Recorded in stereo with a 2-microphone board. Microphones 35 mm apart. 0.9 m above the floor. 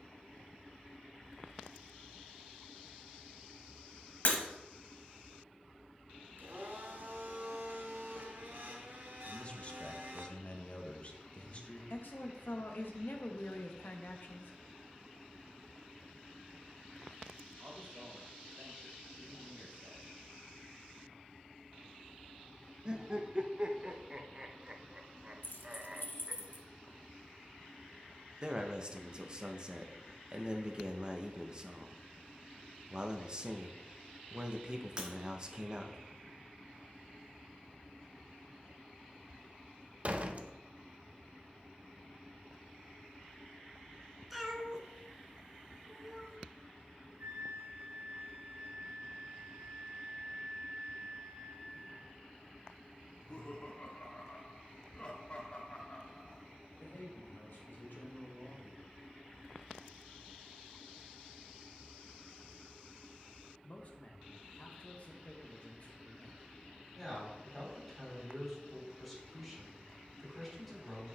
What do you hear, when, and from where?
4.2 s breaking glass: 55° left (ahead or behind), 1.3 m
6.4 s a blender: 75° right (ahead or behind), 1.2 m
9.3 s a man speaking: 35° left (ahead or behind), 0.8 m
11.9 s a woman speaking: 70° left (ahead or behind), 0.7 m
17.6 s a man speaking: 40° right (ahead or behind), 2.0 m
22.9 s laughter: 25° right (ahead or behind), 0.7 m
25.4 s keys jangling: 70° left (ahead or behind), 0.6 m
28.4 s a man speaking: 25° right (ahead or behind), 0.7 m
35.0 s breaking glass: 30° right (ahead or behind), 1.1 m
40.0 s a door slam: 45° right (ahead or behind), 0.5 m
44.3 s a cat meowing: 5° right (ahead or behind), 1.0 m
47.2 s a flute: 80° right, 3.5 m
53.0 s laughter: 35° left (ahead or behind), 1.5 m
56.8 s a man speaking: 85° left, 3 m
63.6 s a man speaking: 40° left (ahead or behind), 0.9 m
67.0 s a man speaking: centre (ahead or behind), 3 m